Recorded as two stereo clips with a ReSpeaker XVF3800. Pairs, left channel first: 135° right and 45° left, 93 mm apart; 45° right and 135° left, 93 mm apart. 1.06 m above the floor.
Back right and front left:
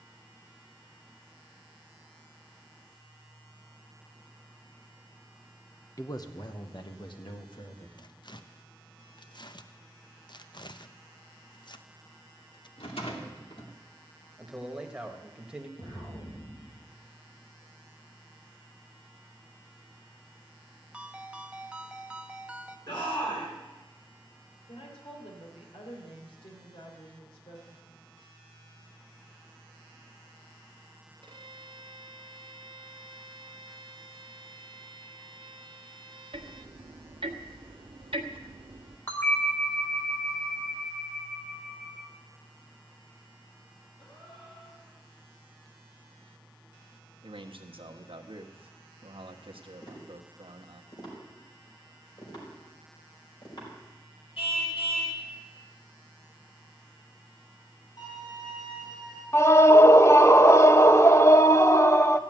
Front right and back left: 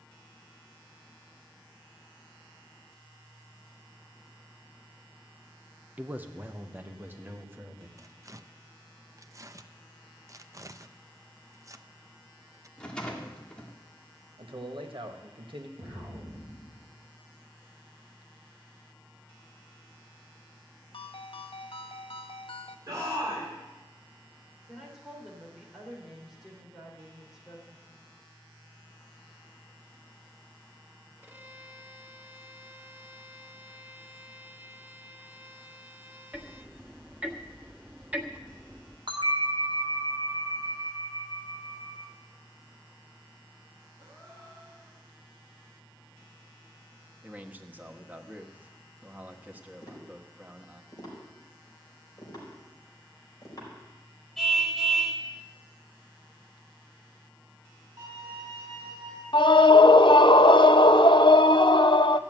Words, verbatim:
It was well that it was no further. Until a late hour, he continued. Die! Then I told him that the other names didn't value his spoken. He arranged himself without Ruth. Valhalla kissed her both brown eyes. Oh!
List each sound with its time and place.
6.0 s a man speaking: 160° right, 0.9 m
8.0 s tearing paper: 170° right, 0.6 m
12.8 s a rattle: 125° right, 1.8 m
14.4 s a man speaking: 125° left, 1.6 m
15.8 s an explosion: 160° right, 4.5 m
20.9 s a ringtone: 35° right, 0.6 m
22.9 s a shout: 165° right, 9 m
24.7 s a woman speaking: 140° right, 4 m
31.2 s a violin: 70° left, 1.4 m
36.3 s ticking: 60° left, 1.2 m
39.1 s a bell: 160° left, 1.9 m
44.0 s a gasp: 175° right, 3.5 m
47.2 s a man speaking: 65° left, 1.2 m
49.8 s tapping: 95° right, 5 m
54.4 s a car horn: 135° right, 3 m
58.0 s a violin: 175° right, 9.5 m
59.3 s a scream: 75° right, 0.6 m